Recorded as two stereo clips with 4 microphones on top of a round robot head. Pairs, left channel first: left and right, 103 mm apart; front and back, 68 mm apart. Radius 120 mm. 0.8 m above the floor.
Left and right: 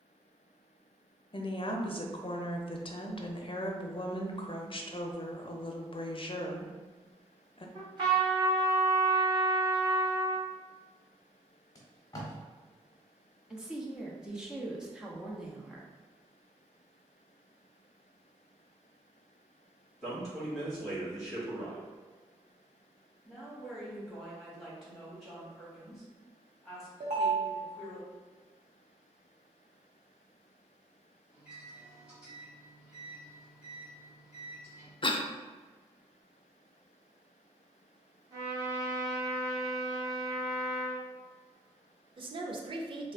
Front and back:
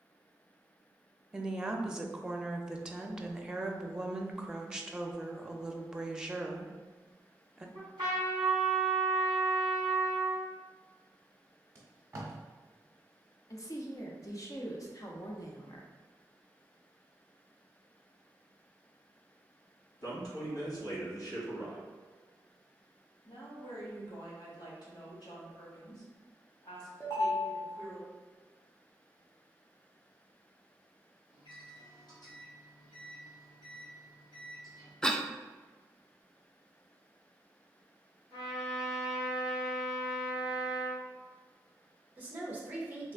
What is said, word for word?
In the opposite corner of the tent, an Arab woman crouched over a little brazier. And see here, these shoes, how worn they are. Some twenty minutes later, the ship arrived. Now where are you going, I'd like to know, John Perkins? Asked Kate in a queer look. The snow is three feet deep.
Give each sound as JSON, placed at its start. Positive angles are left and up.
{"t": 1.3, "sound": "a woman speaking", "azimuth_deg": 100, "distance_m": 0.7}
{"t": 7.8, "sound": "a trumpet", "azimuth_deg": -130, "distance_m": 0.6}
{"t": 11.8, "sound": "tape being pulled", "azimuth_deg": 135, "distance_m": 0.6}
{"t": 13.5, "sound": "a woman speaking", "azimuth_deg": -10, "distance_m": 0.7}
{"t": 20.0, "sound": "a man speaking", "azimuth_deg": -5, "distance_m": 1.6}
{"t": 23.2, "sound": "a woman speaking", "azimuth_deg": 0, "distance_m": 1.4}
{"t": 27.0, "sound": "a ringtone", "azimuth_deg": -55, "distance_m": 0.6}
{"t": 31.3, "sound": "a microwave", "azimuth_deg": -10, "distance_m": 1.7}
{"t": 35.0, "sound": "a cough", "azimuth_deg": 75, "distance_m": 0.5}
{"t": 38.3, "sound": "a trumpet", "azimuth_deg": -35, "distance_m": 1.8}
{"t": 42.2, "sound": "a woman speaking", "azimuth_deg": -120, "distance_m": 0.7}